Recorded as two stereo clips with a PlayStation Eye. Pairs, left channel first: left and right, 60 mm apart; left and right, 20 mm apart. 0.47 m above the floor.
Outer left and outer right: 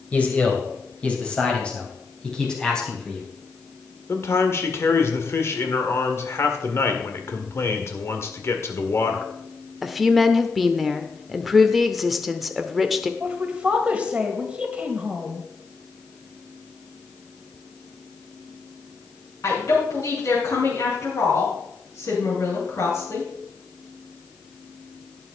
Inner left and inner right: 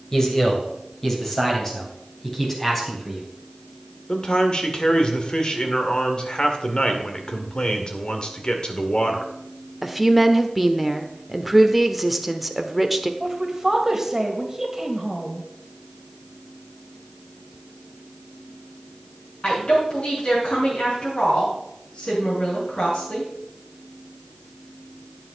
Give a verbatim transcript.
He is ill. He is beside himself. He keeps asking for you. Sometimes she carries the fish in her arms half the night when it complains and wants to get to the water. A few men have been there and proved the existence of rich di- What would Father say when he came home? I don't believe they're coming after all, said Marilla crossly.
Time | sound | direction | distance
0.1 | a man speaking | 25° left (ahead or behind) | 2.5 m
4.1 | a man speaking | 45° left (ahead or behind) | 1.7 m
9.8 | a woman speaking | 5° right (ahead or behind) | 1.0 m
13.2 | a woman speaking | 20° right (ahead or behind) | 2 m
19.4 | a woman speaking | 55° left (ahead or behind) | 6.5 m